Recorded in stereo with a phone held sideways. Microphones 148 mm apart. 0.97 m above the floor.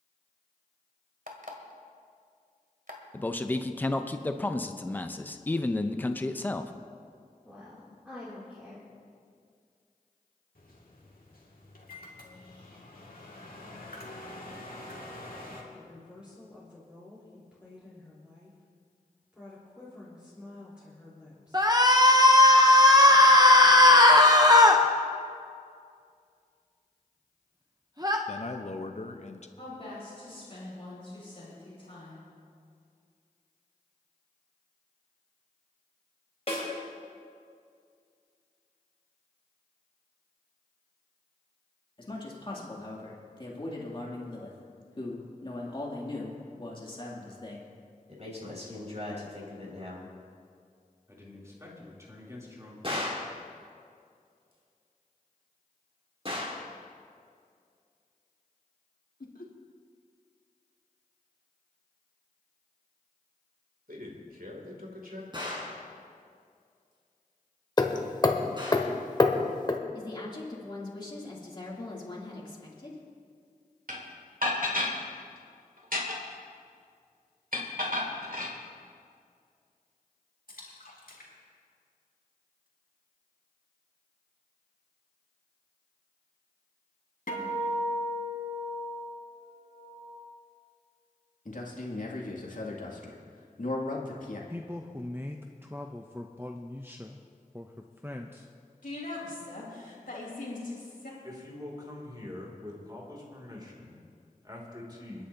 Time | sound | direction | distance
1.3 | an alarm clock | 65° right (ahead or behind) | 1.7 m
3.1 | a man speaking | 10° left (ahead or behind) | 0.7 m
7.5 | a woman speaking | 10° right (ahead or behind) | 3 m
10.6 | a microwave | 80° left | 2 m
15.7 | a woman speaking | 5° right (ahead or behind) | 3.5 m
21.5 | a shout | 25° right (ahead or behind) | 0.7 m
28.3 | a man speaking | 50° left (ahead or behind) | 0.8 m
29.6 | a woman speaking | 40° left (ahead or behind) | 5.5 m
36.5 | a snare drum | 45° left (ahead or behind) | 4 m
42.0 | a man speaking | 35° left (ahead or behind) | 2.5 m
48.1 | a man speaking | 45° right (ahead or behind) | 6 m
51.1 | a man speaking | 20° right (ahead or behind) | 3 m
52.8 | a gunshot | 40° right (ahead or behind) | 1.9 m
59.2 | laughter | 80° left | 1.7 m
63.9 | a man speaking | 80° right | 2.5 m
65.3 | a gunshot | 30° right (ahead or behind) | 3 m
67.8 | hammering | 30° left (ahead or behind) | 1.1 m
70.0 | a woman speaking | 30° left (ahead or behind) | 3 m
73.9 | dishes clattering | 75° right (ahead or behind) | 2 m
80.5 | a splash | 80° left | 4 m
87.3 | a guitar | 75° left (ahead or behind) | 2.5 m
91.5 | a man speaking | 60° left (ahead or behind) | 2 m
94.5 | a man speaking | 15° right (ahead or behind) | 0.5 m
98.8 | a woman speaking | 70° left (ahead or behind) | 4 m
101.2 | a man speaking | 30° right (ahead or behind) | 2.5 m